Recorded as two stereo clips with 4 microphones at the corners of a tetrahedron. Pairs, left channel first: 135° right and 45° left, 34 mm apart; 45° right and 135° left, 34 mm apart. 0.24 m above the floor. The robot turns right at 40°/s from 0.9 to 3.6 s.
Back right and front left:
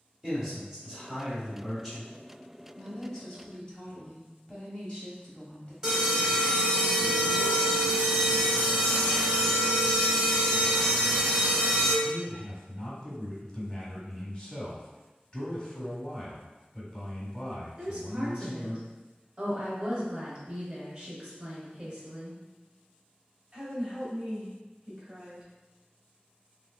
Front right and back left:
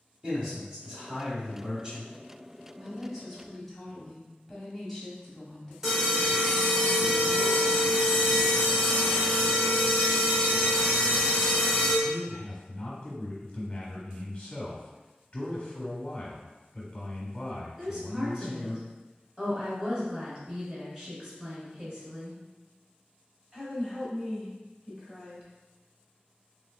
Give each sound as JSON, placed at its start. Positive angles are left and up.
{"t": 0.2, "sound": "a man speaking", "azimuth_deg": 80, "distance_m": 1.2}
{"t": 2.8, "sound": "a woman speaking", "azimuth_deg": 180, "distance_m": 1.3}
{"t": 5.8, "sound": "an alarm", "azimuth_deg": 85, "distance_m": 1.5}
{"t": 12.0, "sound": "a man speaking", "azimuth_deg": -100, "distance_m": 1.0}
{"t": 17.8, "sound": "a woman speaking", "azimuth_deg": 100, "distance_m": 1.0}
{"t": 23.5, "sound": "a woman speaking", "azimuth_deg": 105, "distance_m": 1.6}